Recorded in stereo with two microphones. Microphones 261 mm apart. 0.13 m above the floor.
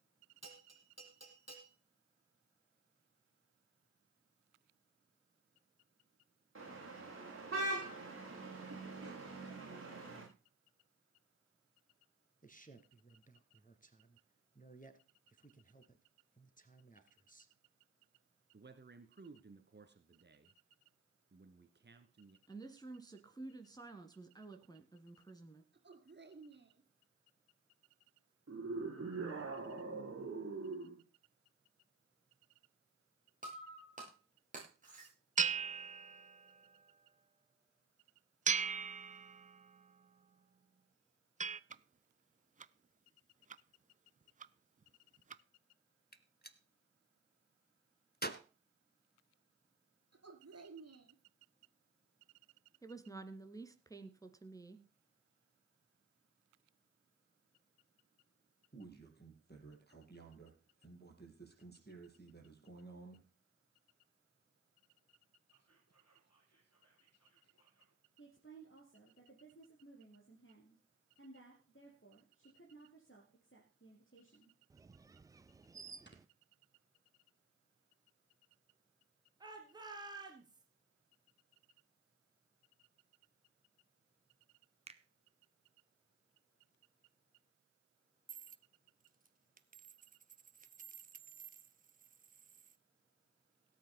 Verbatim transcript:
They shan't be rubbed out in our time, nor yet if we can help it in the time after us. The weather improved in the course of the day, when we camped in the... And this room's secluded silence was eloquent of imprisonment. Oh, goodness. It was not in the least painful to me. Who is your confederate out yonder, and what is this conspiracy that is going on? He explained also that the business of moving was in hand, and that, therefore, she could not herself accept the invitation.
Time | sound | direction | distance
0.4 | a bell | 70° left (ahead or behind) | 4.5 m
6.5 | a car horn | 50° right (ahead or behind) | 7.5 m
12.4 | a man speaking | 30° left (ahead or behind) | 2 m
18.5 | a man speaking | 40° right (ahead or behind) | 1.5 m
22.5 | a woman speaking | 15° left (ahead or behind) | 1.4 m
25.7 | a woman speaking | 40° right (ahead or behind) | 2.5 m
28.5 | a scream | 55° right (ahead or behind) | 3 m
33.4 | breaking glass | 30° right (ahead or behind) | 7.5 m
35.4 | a bell | 30° right (ahead or behind) | 0.5 m
41.7 | ticking | 30° right (ahead or behind) | 0.5 m
46.1 | a gunshot | 35° left (ahead or behind) | 1.0 m
50.1 | a woman speaking | 70° right (ahead or behind) | 3.5 m
52.8 | a woman speaking | 10° left (ahead or behind) | 1.5 m
58.7 | a man speaking | 40° left (ahead or behind) | 5.5 m
65.5 | whispering | 75° left (ahead or behind) | 4 m
68.2 | a woman speaking | 50° left (ahead or behind) | 3 m
74.7 | a squeak | 15° right (ahead or behind) | 0.6 m
76.1 | snoring | 45° left (ahead or behind) | 2.5 m
79.4 | a shout | 15° right (ahead or behind) | 2.5 m
84.9 | a finger snap | 25° right (ahead or behind) | 1.0 m
88.3 | a dropped coin | 30° right (ahead or behind) | 0.9 m